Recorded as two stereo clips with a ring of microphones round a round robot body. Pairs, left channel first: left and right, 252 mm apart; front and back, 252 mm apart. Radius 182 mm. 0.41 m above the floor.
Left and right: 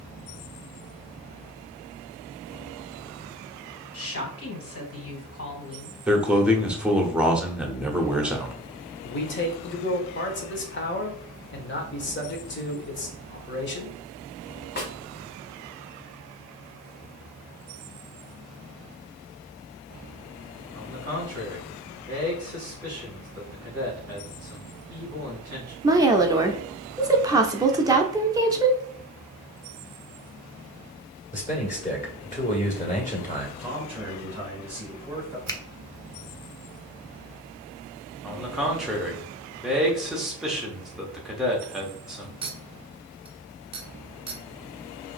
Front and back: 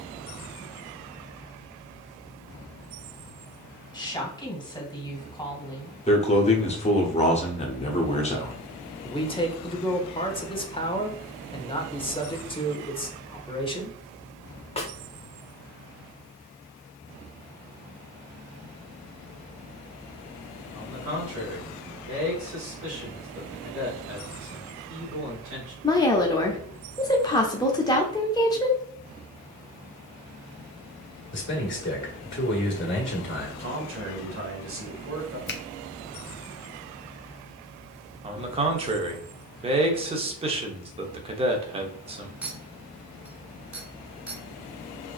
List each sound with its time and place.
3.9 s a woman speaking: 70° left, 2.5 m
6.1 s a man speaking: 10° right, 1.1 m
9.0 s a man speaking: 65° left, 1.3 m
14.8 s a snare drum: 60° left, 1.3 m
20.7 s a man speaking: 170° right, 2.5 m
25.8 s a woman speaking: 40° right, 0.7 m
31.3 s a man speaking: 35° left, 2.0 m
33.6 s a man speaking: 175° right, 2 m
35.5 s a finger snap: 20° left, 0.9 m
38.2 s a man speaking: 175° right, 0.8 m
42.4 s a clink: 105° right, 0.6 m